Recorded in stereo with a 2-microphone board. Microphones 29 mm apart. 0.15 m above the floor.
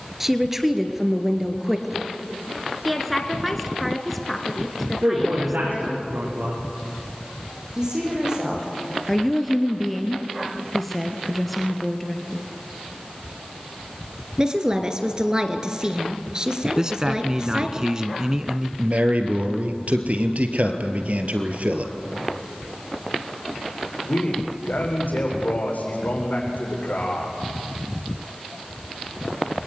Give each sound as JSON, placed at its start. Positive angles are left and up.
{"t": 0.2, "sound": "a woman speaking", "side_deg": -10, "distance_m": 2.5}
{"t": 2.9, "sound": "a woman speaking", "side_deg": 5, "distance_m": 2.0}
{"t": 5.0, "sound": "a man speaking", "side_deg": -80, "distance_m": 8.5}
{"t": 7.7, "sound": "a woman speaking", "side_deg": -25, "distance_m": 10.0}
{"t": 9.1, "sound": "a woman speaking", "side_deg": 5, "distance_m": 2.5}
{"t": 14.4, "sound": "a woman speaking", "side_deg": -25, "distance_m": 2.5}
{"t": 16.8, "sound": "a man speaking", "side_deg": -20, "distance_m": 1.2}
{"t": 18.8, "sound": "a man speaking", "side_deg": -55, "distance_m": 2.5}
{"t": 24.1, "sound": "a man speaking", "side_deg": 80, "distance_m": 8.5}